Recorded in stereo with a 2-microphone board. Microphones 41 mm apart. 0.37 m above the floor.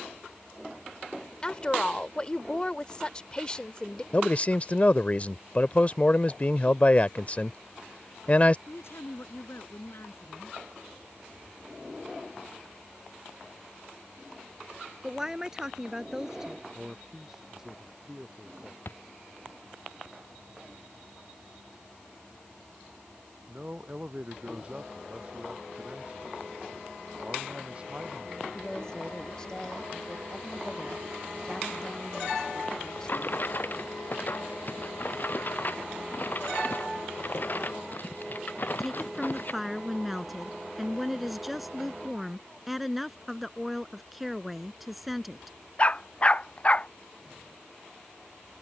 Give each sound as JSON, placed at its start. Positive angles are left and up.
{"t": 1.4, "sound": "a woman speaking", "side_deg": 25}
{"t": 4.1, "sound": "a man speaking", "side_deg": 35}
{"t": 8.7, "sound": "a woman speaking", "side_deg": 75}
{"t": 15.0, "sound": "a woman speaking", "side_deg": -15}
{"t": 16.7, "sound": "a man speaking", "side_deg": -10}
{"t": 18.9, "sound": "a thud", "side_deg": 55}
{"t": 23.5, "sound": "a man speaking", "side_deg": -25}
{"t": 28.6, "sound": "a woman speaking", "side_deg": 20}
{"t": 32.7, "sound": "a drawer", "side_deg": 45}
{"t": 38.8, "sound": "a woman speaking", "side_deg": -5}
{"t": 45.8, "sound": "a dog barking", "side_deg": 30}